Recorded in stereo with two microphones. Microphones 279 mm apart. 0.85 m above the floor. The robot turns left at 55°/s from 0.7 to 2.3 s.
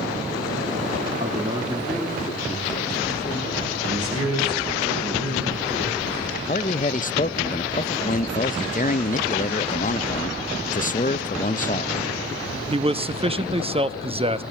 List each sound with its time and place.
1.2 s a man speaking: 140° right, 2.5 m; by 3.7 s 160° left, 2.5 m
3.8 s a man speaking: 55° right (ahead or behind), 9 m
6.5 s a man speaking: 30° left (ahead or behind), 0.6 m
12.7 s a man speaking: 20° right (ahead or behind), 0.8 m